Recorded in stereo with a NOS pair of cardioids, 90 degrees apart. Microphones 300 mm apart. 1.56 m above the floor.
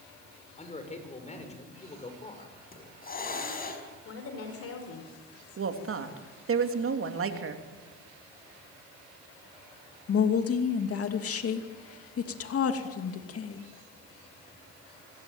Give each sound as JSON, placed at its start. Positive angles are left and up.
{"t": 0.6, "sound": "a man speaking", "azimuth_deg": 20, "distance_m": 6.0}
{"t": 2.7, "sound": "a hiss", "azimuth_deg": 30, "distance_m": 4.5}
{"t": 4.0, "sound": "a woman speaking", "azimuth_deg": 50, "distance_m": 4.5}
{"t": 5.6, "sound": "a woman speaking", "azimuth_deg": -45, "distance_m": 3.0}
{"t": 10.1, "sound": "a woman speaking", "azimuth_deg": 50, "distance_m": 2.5}